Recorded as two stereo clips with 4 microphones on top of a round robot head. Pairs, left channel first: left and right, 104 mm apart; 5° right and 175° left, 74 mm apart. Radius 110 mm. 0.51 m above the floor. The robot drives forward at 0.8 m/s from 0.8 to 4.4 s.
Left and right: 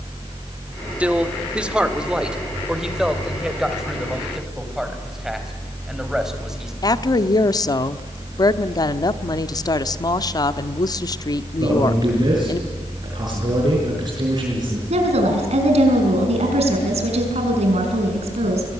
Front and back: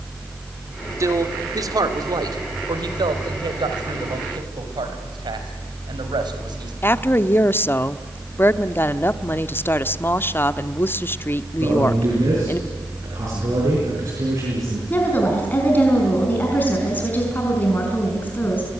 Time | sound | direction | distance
1.0 | a man speaking | 165° right | 1.6 m
6.8 | a woman speaking | 50° left | 1.1 m
11.6 | a man speaking | 140° right | 7 m
14.9 | a woman speaking | 70° right | 5.5 m